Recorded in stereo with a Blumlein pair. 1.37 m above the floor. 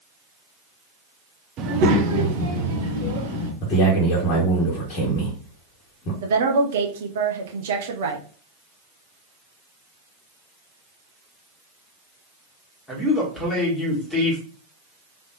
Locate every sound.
1.6 s a child speaking: 35° right, 1.0 m; by 3.5 s 65° right, 2 m
3.6 s a man speaking: 30° left, 1.4 m
6.2 s a woman speaking: 60° right, 0.9 m
12.9 s a man speaking: 5° left, 1.9 m